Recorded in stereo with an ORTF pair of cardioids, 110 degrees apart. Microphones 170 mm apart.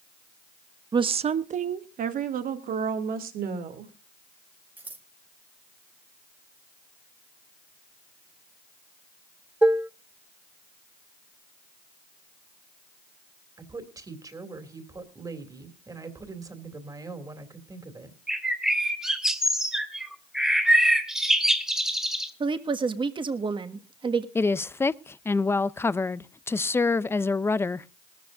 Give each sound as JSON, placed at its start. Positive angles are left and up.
{"t": 0.9, "sound": "a woman speaking", "azimuth_deg": -25, "distance_m": 0.6}
{"t": 4.8, "sound": "scissors", "azimuth_deg": -10, "distance_m": 1.5}
{"t": 9.6, "sound": "dishes clattering", "azimuth_deg": -10, "distance_m": 0.6}
{"t": 13.6, "sound": "a woman speaking", "azimuth_deg": -20, "distance_m": 2.5}
{"t": 18.3, "sound": "a bird", "azimuth_deg": -5, "distance_m": 2.0}
{"t": 22.4, "sound": "a woman speaking", "azimuth_deg": -30, "distance_m": 1.5}
{"t": 24.4, "sound": "a woman speaking", "azimuth_deg": 15, "distance_m": 0.5}